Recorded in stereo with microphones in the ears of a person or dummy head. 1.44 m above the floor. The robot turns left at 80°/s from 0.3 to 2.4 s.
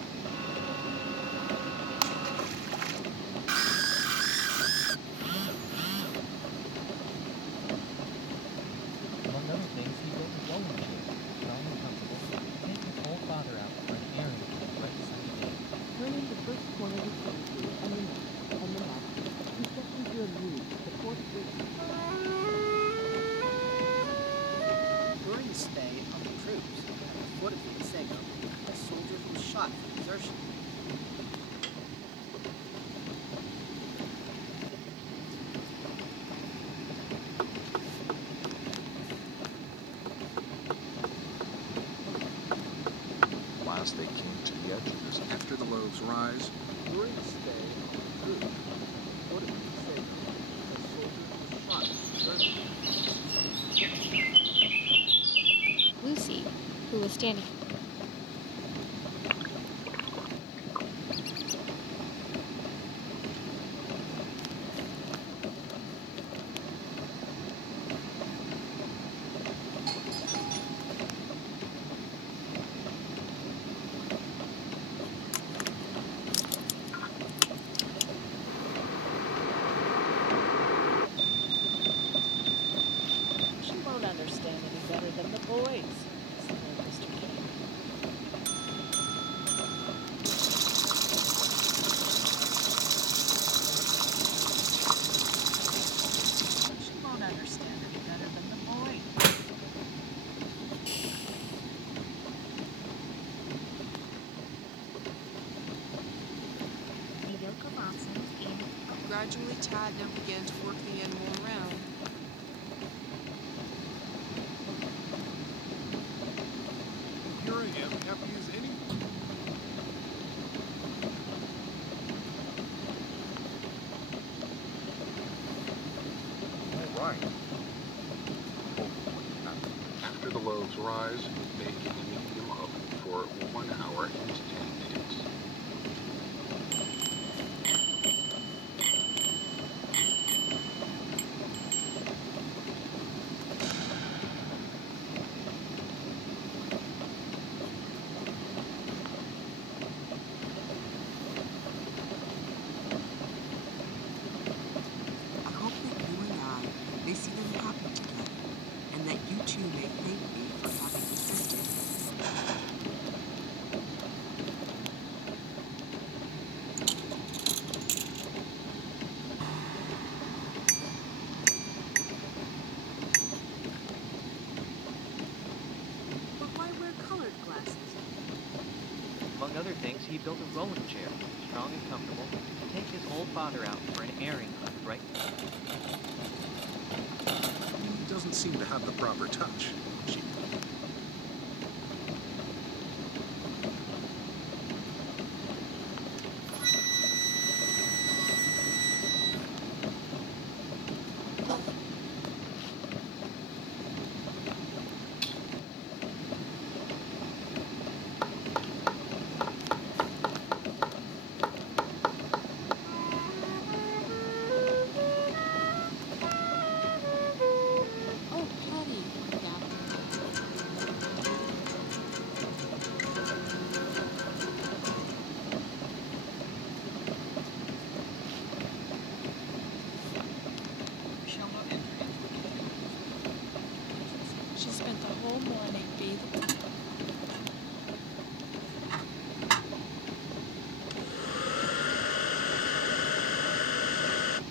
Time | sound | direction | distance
2.0 | a splash | 30° right (ahead or behind) | ?
3.5 | a scream | 70° right (ahead or behind) | ?
5.1 | a phone buzzing | 35° right (ahead or behind) | ?
9.3 | a man speaking | 35° left (ahead or behind) | ?
15.9 | a woman speaking | 20° left (ahead or behind) | ?
21.8 | a flute | 55° right (ahead or behind) | ?
25.2 | a man speaking | 70° right (ahead or behind) | ?
31.6 | a piano | 40° right (ahead or behind) | ?
37.4 | knocking | 55° right (ahead or behind) | ?
43.6 | a man speaking | 25° left (ahead or behind) | ?
45.3 | a man speaking | 75° right (ahead or behind) | ?
46.9 | a man speaking | 75° right (ahead or behind) | ?
51.7 | a bird | 10° right (ahead or behind) | ?
56.0 | a woman speaking | 30° left (ahead or behind) | ?
59.3 | a gasp | 10° left (ahead or behind) | ?
61.1 | a squeak | 85° left | ?
69.9 | a doorbell | 40° right (ahead or behind) | ?
75.3 | crushing | 80° left | ?
78.5 | a whoosh | 55° left (ahead or behind) | ?
81.2 | a fire alarm | 70° right (ahead or behind) | ?
83.6 | a woman speaking | 35° right (ahead or behind) | ?
88.5 | a buzzer | 45° right (ahead or behind) | ?
90.2 | boiling | 20° right (ahead or behind) | ?
96.8 | a woman speaking | 65° right (ahead or behind) | ?
99.2 | a door slam | 50° right (ahead or behind) | ?
100.9 | frying | 35° left (ahead or behind) | ?
107.3 | a woman speaking | 50° left (ahead or behind) | ?
109.1 | a woman speaking | 55° right (ahead or behind) | ?
117.2 | a man speaking | 70° left (ahead or behind) | ?
118.9 | a thud | 20° right (ahead or behind) | ?
126.6 | a man speaking | 20° left (ahead or behind) | ?
130.0 | a man speaking | 5° left (ahead or behind) | ?
136.7 | a bicycle bell | 30° right (ahead or behind) | ?
143.6 | an explosion | 80° right | ?
155.4 | a woman speaking | 90° right | ?
160.7 | a running tap | 65° left (ahead or behind) | ?
162.2 | a gunshot | 70° right (ahead or behind) | ?
166.8 | a dropped coin | 75° right (ahead or behind) | ?
169.4 | a bicycle bell | 60° right (ahead or behind) | ?
176.4 | a woman speaking | 75° right (ahead or behind) | ?
179.3 | a man speaking | 5° right (ahead or behind) | ?
185.1 | a drawer | 30° right (ahead or behind) | ?
187.8 | a man speaking | 70° right (ahead or behind) | ?
196.2 | a flute | 75° right (ahead or behind) | ?
201.4 | writing | 45° right (ahead or behind) | ?
205.2 | a splash | 10° left (ahead or behind) | ?
208.2 | tapping | 5° left (ahead or behind) | ?
212.8 | a flute | 45° right (ahead or behind) | ?
218.3 | a woman speaking | 20° left (ahead or behind) | ?
219.7 | a guitar | 75° left (ahead or behind) | ?
231.2 | a man speaking | 55° left (ahead or behind) | ?
234.6 | a woman speaking | 55° left (ahead or behind) | ?
236.4 | dishes clattering | 65° right (ahead or behind) | ?
240.9 | a hair dryer | 50° left (ahead or behind) | ?